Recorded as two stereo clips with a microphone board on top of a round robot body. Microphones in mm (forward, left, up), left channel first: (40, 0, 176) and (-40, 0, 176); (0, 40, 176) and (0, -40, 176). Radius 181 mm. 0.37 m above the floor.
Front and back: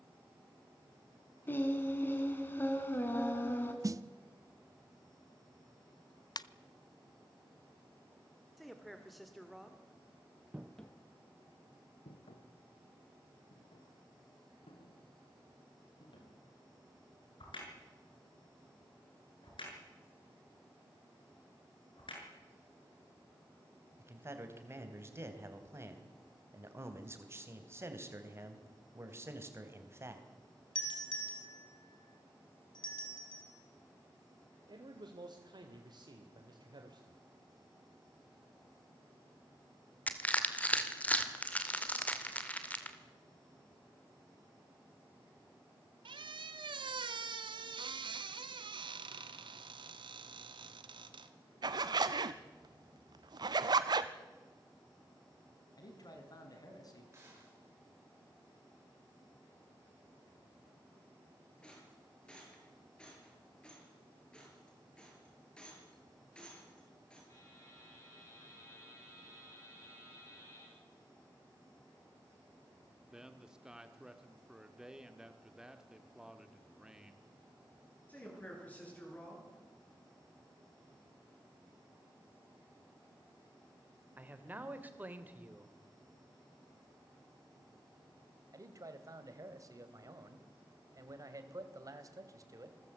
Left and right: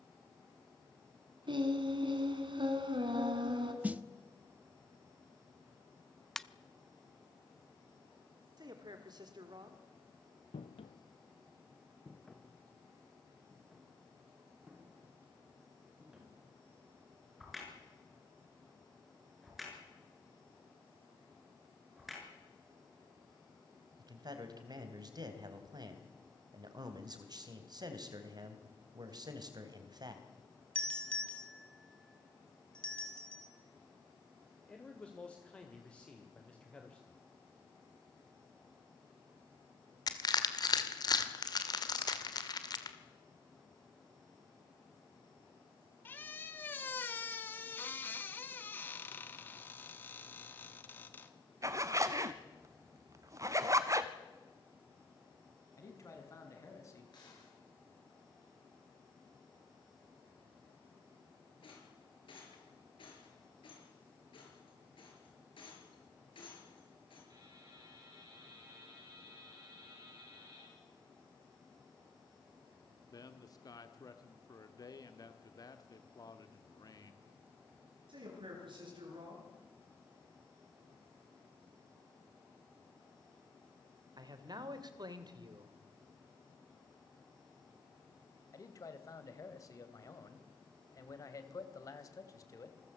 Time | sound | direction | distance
1.5 | singing | 65° right | 2 m
3.8 | a snare drum | 155° right | 0.9 m
6.4 | a ringtone | 5° left | 0.9 m
8.6 | a man speaking | 90° right | 2.5 m
10.5 | footsteps | 105° left | 0.9 m
17.4 | a crack | straight ahead | 7 m
24.0 | a man speaking | 120° right | 3 m
30.8 | a doorbell | 15° left | 5 m
34.7 | a man speaking | 165° left | 2.5 m
40.1 | crushing | 70° left | 2.5 m
46.0 | a squeak | 160° left | 1.0 m
51.6 | a zipper | 145° right | 0.7 m
55.8 | a man speaking | 40° left | 4.5 m
57.1 | a gunshot | 125° left | 7.5 m
61.6 | a rattle | 80° left | 7 m
67.3 | a buzzer | 50° right | 9.5 m
73.1 | a man speaking | 100° left | 1.9 m
78.1 | a man speaking | 70° right | 9.5 m
84.2 | a man speaking | 115° right | 2.5 m
88.5 | a man speaking | 135° left | 3 m